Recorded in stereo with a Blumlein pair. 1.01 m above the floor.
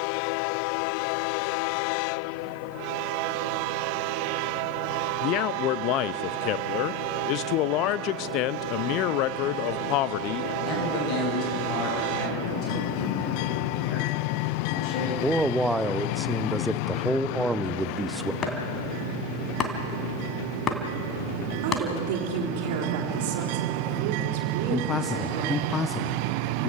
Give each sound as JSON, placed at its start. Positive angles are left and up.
{"t": 5.2, "sound": "a man speaking", "azimuth_deg": 40, "distance_m": 0.8}
{"t": 10.6, "sound": "a man speaking", "azimuth_deg": 40, "distance_m": 8.0}
{"t": 15.2, "sound": "a man speaking", "azimuth_deg": -10, "distance_m": 0.8}
{"t": 18.4, "sound": "chopping", "azimuth_deg": 25, "distance_m": 2.5}
{"t": 21.6, "sound": "a woman speaking", "azimuth_deg": -45, "distance_m": 3.5}
{"t": 24.7, "sound": "a man speaking", "azimuth_deg": 15, "distance_m": 0.9}